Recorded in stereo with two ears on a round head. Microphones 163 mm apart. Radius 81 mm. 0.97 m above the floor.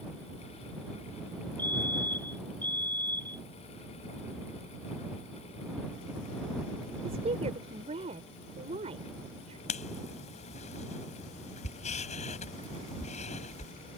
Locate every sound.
1.6 s a fire alarm: 10° left (ahead or behind)
7.0 s a woman speaking: 35° right (ahead or behind)
9.7 s writing: 40° left (ahead or behind)